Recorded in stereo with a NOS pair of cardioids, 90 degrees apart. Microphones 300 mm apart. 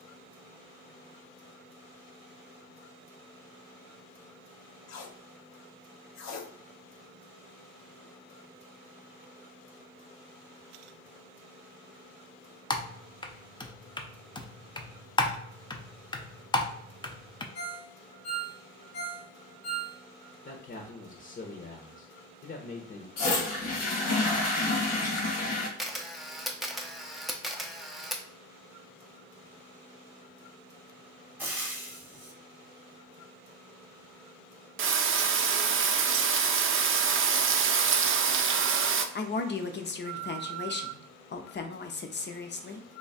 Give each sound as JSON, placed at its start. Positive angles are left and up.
{"t": 4.9, "sound": "tape being pulled", "azimuth_deg": 60, "distance_m": 0.7}
{"t": 12.7, "sound": "typing on a keyboard", "azimuth_deg": 15, "distance_m": 0.5}
{"t": 17.6, "sound": "a ringtone", "azimuth_deg": 60, "distance_m": 1.2}
{"t": 20.4, "sound": "a man speaking", "azimuth_deg": 40, "distance_m": 0.9}
{"t": 23.2, "sound": "a toilet flushing", "azimuth_deg": 65, "distance_m": 1.4}
{"t": 25.8, "sound": "a camera shutter", "azimuth_deg": 0, "distance_m": 0.6}
{"t": 31.4, "sound": "frying", "azimuth_deg": -5, "distance_m": 1.0}
{"t": 34.8, "sound": "frying", "azimuth_deg": -45, "distance_m": 0.5}
{"t": 39.1, "sound": "a woman speaking", "azimuth_deg": 35, "distance_m": 0.7}